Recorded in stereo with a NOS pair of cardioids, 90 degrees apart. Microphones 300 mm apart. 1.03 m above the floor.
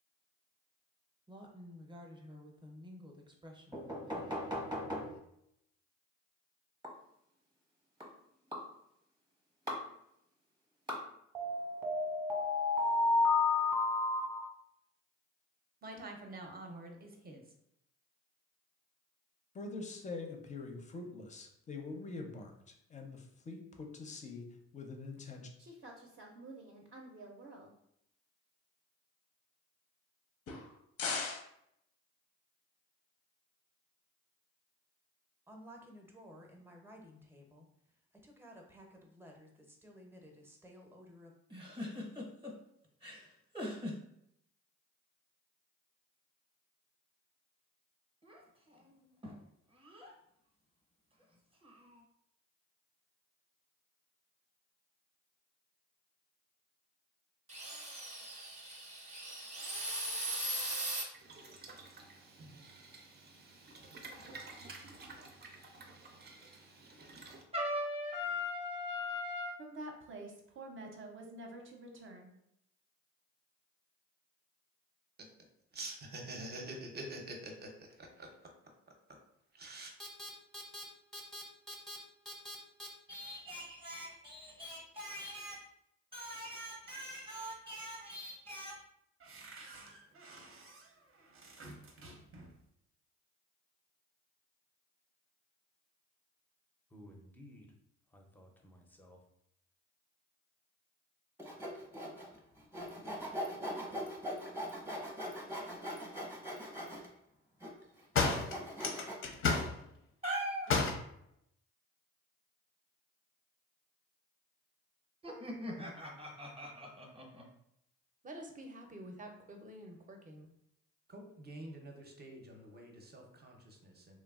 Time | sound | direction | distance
1.3 | a woman speaking | 15° right | 0.6 m
3.7 | knocking | 15° right | 0.8 m
6.8 | a pop | 15° right | 0.8 m
11.3 | an alarm | 5° right | 0.8 m
15.8 | a woman speaking | 35° right | 0.6 m
19.6 | a man speaking | 25° left | 0.5 m
25.6 | a woman speaking | 40° right | 0.5 m
30.5 | a crack | 55° left | 0.6 m
35.5 | a woman speaking | 10° right | 0.6 m
41.5 | a giggle | 20° right | 0.7 m
48.2 | a child speaking | 20° right | 0.8 m
57.5 | a drill | 25° right | 0.7 m
61.1 | boiling | 35° right | 0.5 m
67.5 | a trumpet | 20° right | 0.5 m
69.6 | a woman speaking | 45° right | 0.6 m
75.2 | laughter | 35° right | 0.6 m
80.0 | an alarm | straight ahead | 0.7 m
83.1 | singing | 20° right | 0.7 m
89.2 | a cupboard door | 50° right | 0.6 m
96.9 | a man speaking | 5° left | 0.5 m
101.4 | sawing | 10° right | 0.8 m
108.2 | a door slam | 50° left | 0.5 m
110.2 | a cat meowing | 20° right | 0.7 m
115.2 | laughter | 20° right | 0.7 m
118.2 | a woman speaking | 30° right | 0.6 m
121.1 | a man speaking | 35° right | 0.7 m